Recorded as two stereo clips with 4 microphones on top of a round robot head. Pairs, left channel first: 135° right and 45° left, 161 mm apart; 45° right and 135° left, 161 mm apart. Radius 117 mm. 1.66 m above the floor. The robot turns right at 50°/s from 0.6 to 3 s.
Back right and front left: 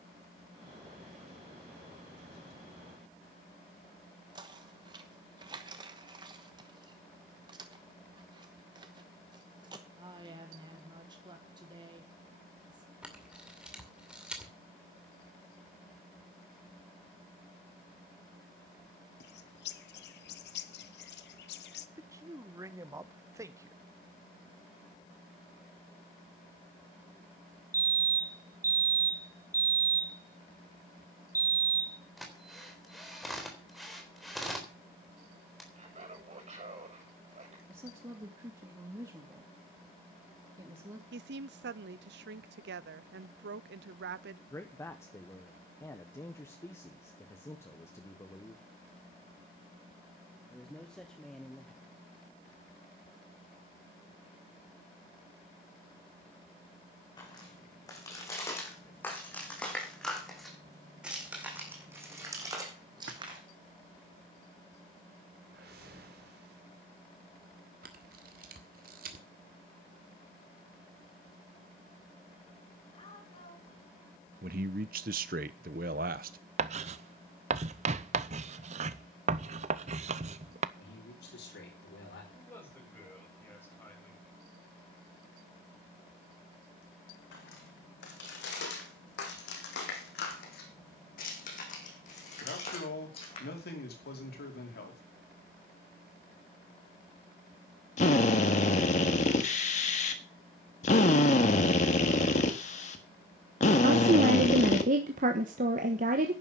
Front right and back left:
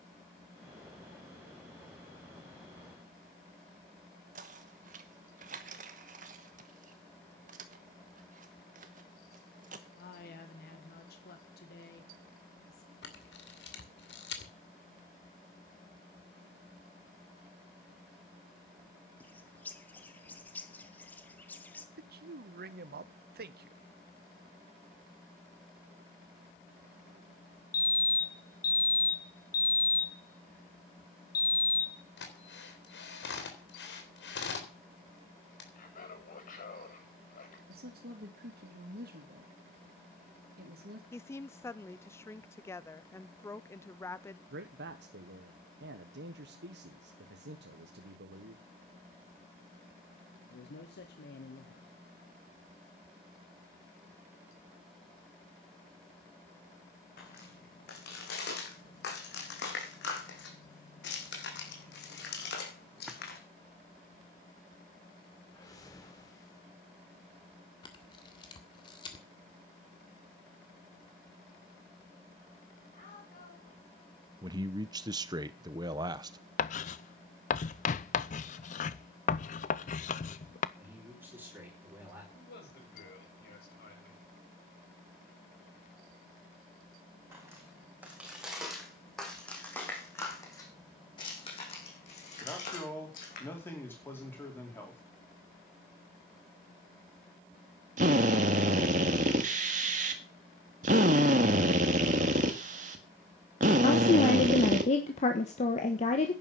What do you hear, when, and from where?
4.3 s knocking: 105° left, 1.0 m
10.0 s a woman speaking: 20° right, 1.8 m
13.0 s a camera shutter: 40° right, 2.5 m
19.2 s a bird: 125° right, 0.8 m
22.0 s a man speaking: 115° left, 0.9 m
27.7 s a fire alarm: 25° right, 1.9 m
32.2 s a drill: 45° right, 3.5 m
35.8 s laughter: 10° right, 8.5 m
37.7 s a woman speaking: 110° left, 3 m
41.1 s a woman speaking: 30° left, 0.7 m
44.5 s a man speaking: 150° left, 1.1 m
50.5 s a man speaking: 50° right, 1.3 m
57.2 s footsteps: 70° right, 5 m; by 63.4 s 15° right, 4 m
63.1 s a splash: 50° left, 0.9 m
65.5 s a whoosh: 25° left, 1.8 m
67.8 s a camera shutter: 15° left, 1.7 m
72.9 s a woman speaking: 80° right, 9 m
74.4 s a man speaking: 75° left, 0.8 m
76.6 s writing: 5° right, 0.5 m
80.8 s a man speaking: 145° right, 5.5 m
82.3 s a man speaking: 60° right, 7.5 m
87.3 s footsteps: 150° right, 5.5 m; by 93.4 s 80° right, 5.5 m
92.4 s a man speaking: 120° right, 5 m
98.0 s a drill: straight behind, 1.6 m
103.8 s a woman speaking: 5° left, 1.4 m